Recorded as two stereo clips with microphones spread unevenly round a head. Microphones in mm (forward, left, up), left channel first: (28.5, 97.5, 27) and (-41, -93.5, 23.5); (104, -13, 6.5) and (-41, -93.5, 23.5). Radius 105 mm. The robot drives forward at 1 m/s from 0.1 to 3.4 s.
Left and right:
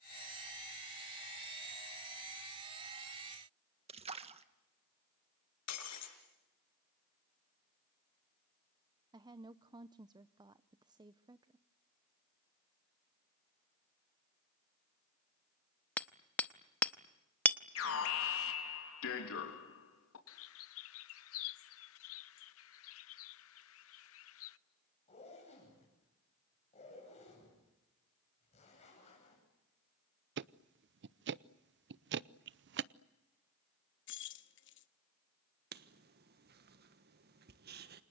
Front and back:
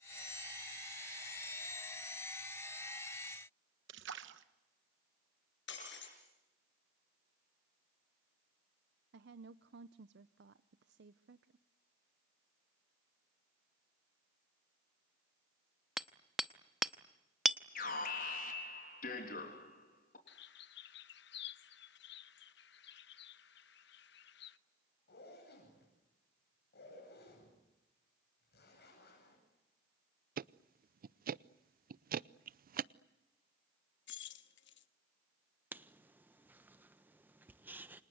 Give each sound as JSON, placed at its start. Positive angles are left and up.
{"t": 3.9, "sound": "a splash", "azimuth_deg": -170, "distance_m": 1.4}
{"t": 5.7, "sound": "breaking glass", "azimuth_deg": 70, "distance_m": 7.0}
{"t": 9.1, "sound": "a woman speaking", "azimuth_deg": 180, "distance_m": 0.7}
{"t": 16.0, "sound": "hammering", "azimuth_deg": 140, "distance_m": 0.7}
{"t": 17.8, "sound": "an alarm", "azimuth_deg": 70, "distance_m": 3.5}
{"t": 20.3, "sound": "a bird", "azimuth_deg": 60, "distance_m": 0.7}
{"t": 25.1, "sound": "a zipper", "azimuth_deg": 10, "distance_m": 9.5}
{"t": 30.4, "sound": "ticking", "azimuth_deg": -125, "distance_m": 0.6}
{"t": 34.1, "sound": "keys jangling", "azimuth_deg": 45, "distance_m": 1.0}
{"t": 35.7, "sound": "writing", "azimuth_deg": -70, "distance_m": 1.3}